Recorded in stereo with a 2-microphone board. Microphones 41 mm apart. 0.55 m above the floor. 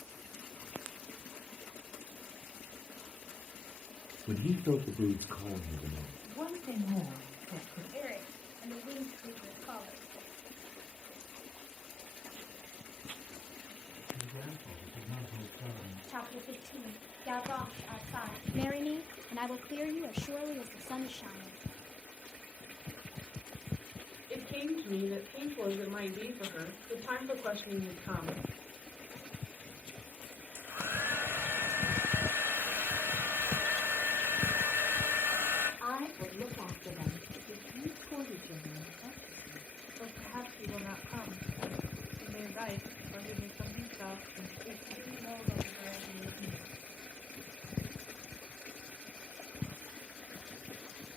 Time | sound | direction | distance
4.3 | a man speaking | 35° right (ahead or behind) | 1.1 m
6.2 | a woman speaking | 60° left (ahead or behind) | 3 m
7.9 | a woman speaking | 35° left (ahead or behind) | 3 m
14.1 | a man speaking | 70° left (ahead or behind) | 4.5 m
16.1 | a woman speaking | 10° right (ahead or behind) | 2.5 m
18.5 | a woman speaking | centre (ahead or behind) | 0.7 m
24.3 | a woman speaking | 35° right (ahead or behind) | 2 m
30.3 | a hair dryer | 85° right | 4 m
35.8 | a woman speaking | 30° left (ahead or behind) | 2 m
37.5 | a woman speaking | 40° right (ahead or behind) | 1.5 m
40.0 | a woman speaking | 25° right (ahead or behind) | 1.9 m
44.9 | a woman speaking | 70° right (ahead or behind) | 3.5 m